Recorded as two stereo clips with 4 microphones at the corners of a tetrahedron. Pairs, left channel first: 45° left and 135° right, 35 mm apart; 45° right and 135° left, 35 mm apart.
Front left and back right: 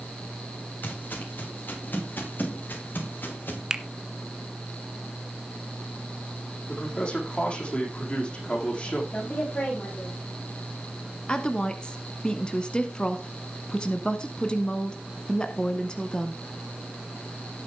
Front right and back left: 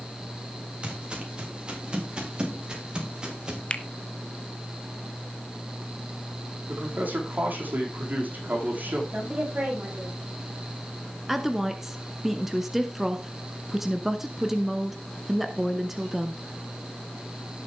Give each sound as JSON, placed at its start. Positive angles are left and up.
{"t": 0.8, "sound": "footsteps", "azimuth_deg": 75, "distance_m": 5.5}
{"t": 3.7, "sound": "a finger snap", "azimuth_deg": -70, "distance_m": 1.1}
{"t": 6.7, "sound": "a man speaking", "azimuth_deg": 100, "distance_m": 5.5}
{"t": 9.1, "sound": "a woman speaking", "azimuth_deg": 85, "distance_m": 6.5}
{"t": 11.3, "sound": "a woman speaking", "azimuth_deg": 65, "distance_m": 1.1}